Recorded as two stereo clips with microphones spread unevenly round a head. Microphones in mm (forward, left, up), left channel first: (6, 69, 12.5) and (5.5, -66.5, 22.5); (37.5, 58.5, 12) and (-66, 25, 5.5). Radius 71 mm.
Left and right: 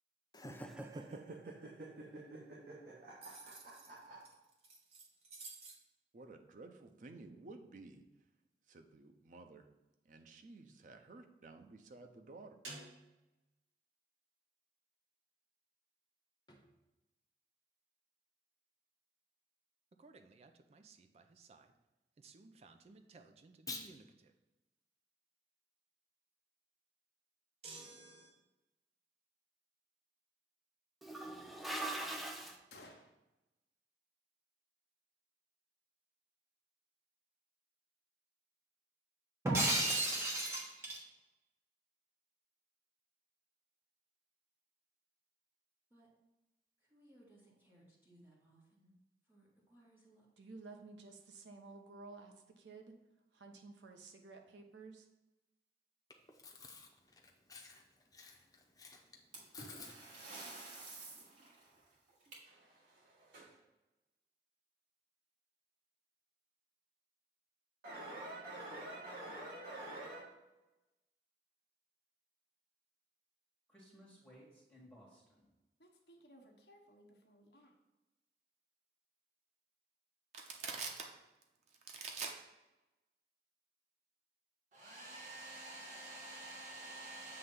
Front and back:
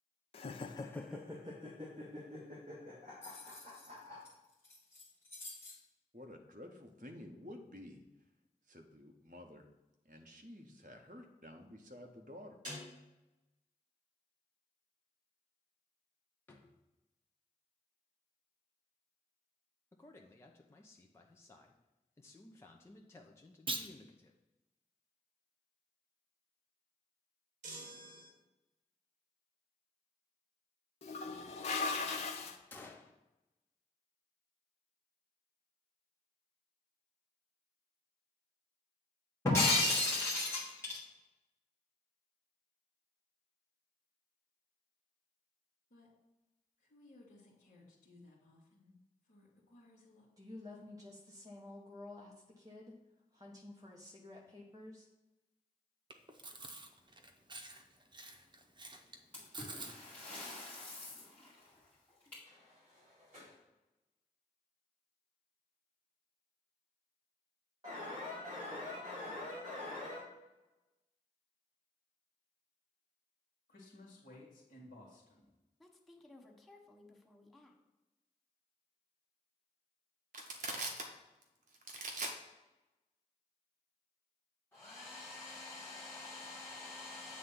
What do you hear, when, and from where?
0.3 s laughter: 30° left, 0.7 m; by 4.2 s 120° right, 3.5 m
3.2 s keys jangling: 50° right, 1.3 m
6.1 s a man speaking: 130° right, 0.7 m
12.7 s a snare drum: 100° right, 3.5 m
16.5 s a drawer: 55° left, 0.8 m
19.9 s a man speaking: 50° right, 0.6 m
23.7 s a clunk: 160° left, 0.6 m
27.6 s a chime: 140° right, 1.1 m
31.0 s a toilet flushing: straight ahead, 0.6 m
32.7 s a gunshot: 90° left, 0.9 m
39.5 s breaking glass: 35° right, 1.2 m
45.9 s a woman speaking: 15° right, 1.7 m
50.4 s a woman speaking: 95° right, 1.0 m
56.1 s chewing: 155° left, 0.6 m
59.3 s a splash: 60° right, 2 m
62.5 s a sliding door: 110° right, 3.5 m
67.8 s an alarm: 100° right, 3 m
73.7 s a man speaking: 10° left, 2.0 m
75.8 s a woman speaking: 105° left, 1.2 m
80.3 s crushing: 135° right, 0.9 m
84.7 s a hair dryer: 55° right, 1.6 m